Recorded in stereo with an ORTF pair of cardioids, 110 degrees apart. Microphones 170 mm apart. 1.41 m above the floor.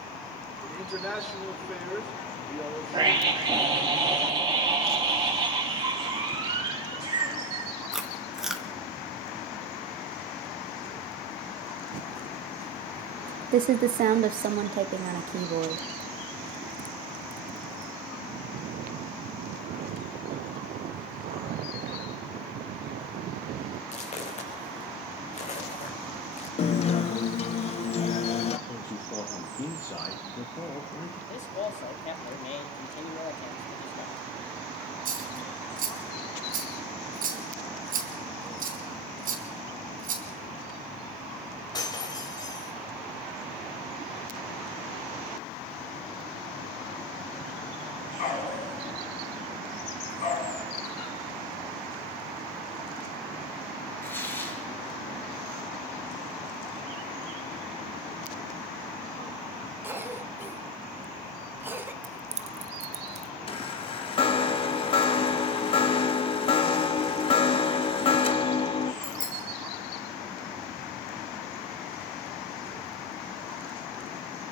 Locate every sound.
0.6 s a man speaking: straight ahead, 5 m
2.9 s a scream: 25° right, 3.5 m
7.9 s chewing: 5° right, 2.0 m
11.9 s typing on a keyboard: 55° right, 0.7 m
18.2 s snoring: 60° right, 0.6 m
23.9 s footsteps: 45° left, 5 m
26.6 s a guitar: 40° left, 0.7 m
28.7 s a man speaking: 20° left, 2 m
31.3 s a man speaking: 45° left, 2.5 m
35.0 s a dropped coin: 55° right, 4 m
41.7 s breaking glass: 25° left, 3.5 m
48.2 s a dog barking: 55° left, 4 m
54.0 s tearing paper: 15° left, 4 m
59.8 s a cough: 10° right, 1.8 m
62.0 s keys jangling: 45° right, 0.8 m
63.5 s a chime: 35° left, 1.5 m
69.0 s a bicycle bell: 60° left, 3 m